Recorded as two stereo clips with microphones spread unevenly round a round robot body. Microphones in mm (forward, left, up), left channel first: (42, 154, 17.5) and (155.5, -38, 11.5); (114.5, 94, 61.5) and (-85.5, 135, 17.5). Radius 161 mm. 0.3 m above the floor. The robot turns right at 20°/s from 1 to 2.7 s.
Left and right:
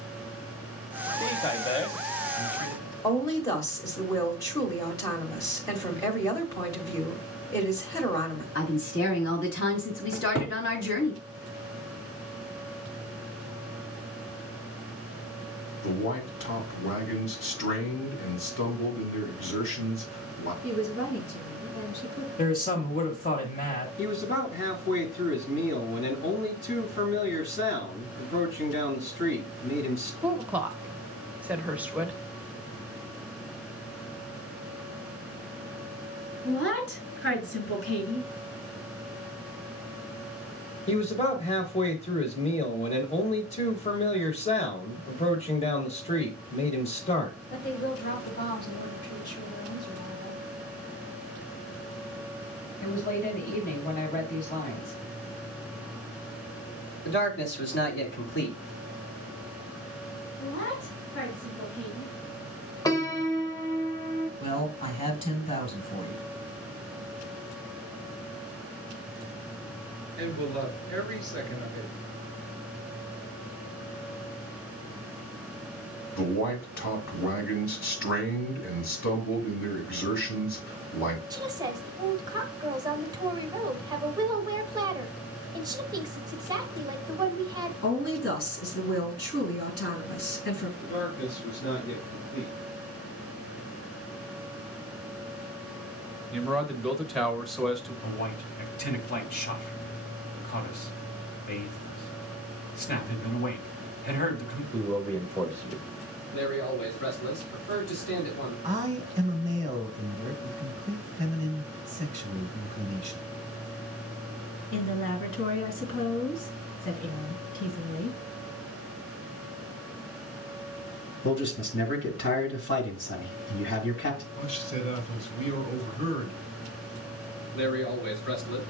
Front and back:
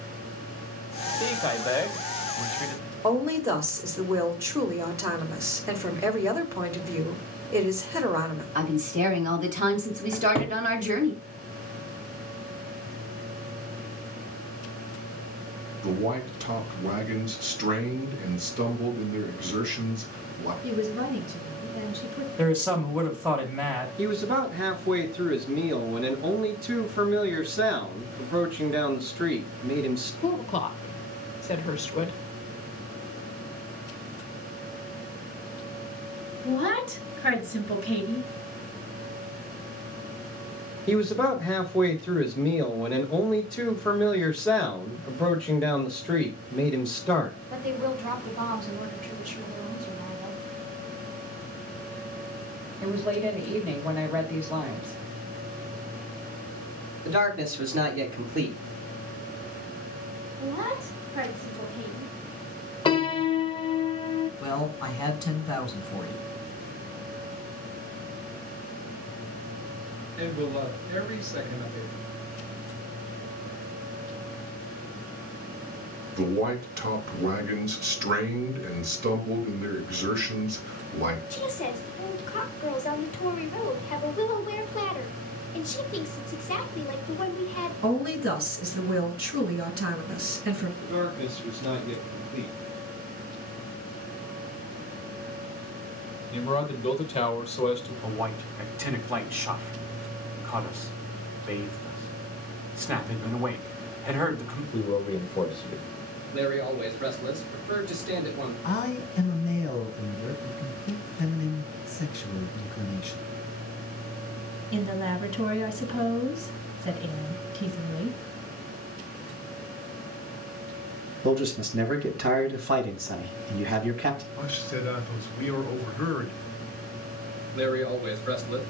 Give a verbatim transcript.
Speak, I beg. Only thus is the will truly autonomous, and from every other point of view, it is heteronomous. I've been staring all the time since we started on our journey. The white-topped wagons strained and stumbled in their exertions. Like he was running to her, and she put... There is some who would have thought it mad. He was about halfway through his meal when an only too familiar sound, approaching down the street, made him... Twelve o'clock, said Hurstwood. What? Cried simple Katie. He was about halfway through his meal when an only too familiar sound, approaching down the street, made him start. But they will drop the bombs in order to ensure their own survival. It was late in the evening when I read these lines. The darkness was not yet complete. What? Cried simple Katie. Well, I have ten thousand for you. And will love every second of it. The white-topped wagons strained and stumbled in their exertions like... Jess says the old cock girls on the Tory Road have a willowware platter, and she thinks it's exactly like the one we had... Only thus is the will truly autonomous, and from... The darkness was not yet complete. Nimrod had built a tower so as to... A white, actinic light shot from it, caught us, bathed us. Snap had been awake, had heard the... We will reinforce you. Larry, always restless, preferred to stand at one. I am a male invert with complete feminine sexual inclination. In the laboratory, I suppose, said Anne teasingly. Soldiers must never get tired of fighting, Sonny, and you have your captain. Much said Athos, we are overheard. Larry, always restless.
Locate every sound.
1.2 s a man speaking: 55° left, 1.2 m; by 2.9 s 85° left, 1.2 m
3.0 s a woman speaking: straight behind, 1.0 m
8.6 s a woman speaking: 140° left, 1.7 m
10.1 s a cupboard door: 130° left, 2 m
15.8 s a man speaking: 140° left, 3.5 m
20.6 s a woman speaking: 155° left, 3 m
22.4 s a man speaking: 100° left, 1.3 m
24.0 s a man speaking: 155° left, 2 m
30.2 s a woman speaking: 10° left, 0.9 m
36.4 s a woman speaking: 135° left, 4 m
40.9 s a man speaking: 90° left, 1.0 m
47.5 s a woman speaking: 150° left, 1.7 m
52.8 s a woman speaking: 105° left, 1.5 m
57.0 s a man speaking: 135° left, 2.5 m
60.4 s a woman speaking: 120° left, 2.0 m
62.9 s a piano: 55° left, 0.7 m
64.4 s a woman speaking: 65° left, 1.8 m
70.2 s a woman speaking: 135° left, 3.5 m
76.2 s a man speaking: 145° left, 2.5 m
81.3 s a woman speaking: 20° right, 0.9 m
87.8 s a woman speaking: 160° left, 3 m
90.8 s a man speaking: 130° left, 3.5 m
96.3 s a man speaking: 30° left, 1.1 m
98.0 s a man speaking: 105° left, 1.6 m
104.7 s a man speaking: 50° left, 1.3 m
106.3 s a man speaking: 135° left, 3 m
108.6 s a man speaking: 15° right, 1.2 m
114.7 s a woman speaking: 115° left, 2.5 m
121.2 s a man speaking: 160° left, 1.9 m
124.4 s a man speaking: 75° left, 1.9 m
127.5 s a man speaking: 150° left, 3 m